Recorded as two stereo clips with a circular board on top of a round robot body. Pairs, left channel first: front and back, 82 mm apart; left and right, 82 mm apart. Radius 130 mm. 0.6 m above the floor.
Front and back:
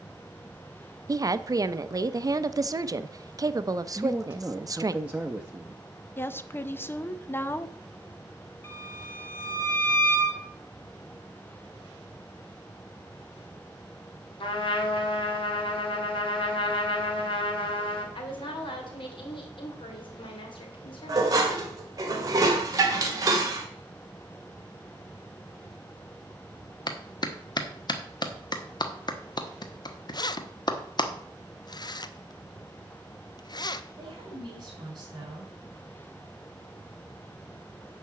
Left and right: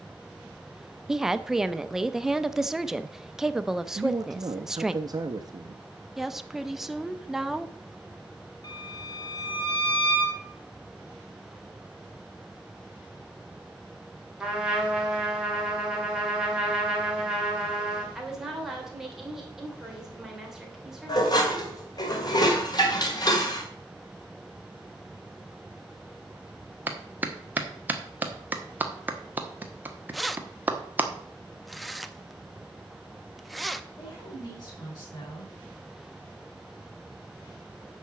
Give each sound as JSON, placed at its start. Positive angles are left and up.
{"t": 1.1, "sound": "a woman speaking", "azimuth_deg": -170, "distance_m": 0.7}
{"t": 3.9, "sound": "a man speaking", "azimuth_deg": -110, "distance_m": 0.9}
{"t": 6.2, "sound": "a woman speaking", "azimuth_deg": -10, "distance_m": 0.8}
{"t": 8.6, "sound": "a violin", "azimuth_deg": 60, "distance_m": 2.5}
{"t": 14.4, "sound": "a trumpet", "azimuth_deg": -10, "distance_m": 2.5}
{"t": 18.1, "sound": "a woman speaking", "azimuth_deg": -5, "distance_m": 3.0}
{"t": 21.1, "sound": "dishes clattering", "azimuth_deg": 130, "distance_m": 2.0}
{"t": 26.9, "sound": "a clap", "azimuth_deg": -25, "distance_m": 1.4}
{"t": 30.1, "sound": "keys jangling", "azimuth_deg": 0, "distance_m": 0.8}
{"t": 34.0, "sound": "a woman speaking", "azimuth_deg": 140, "distance_m": 4.5}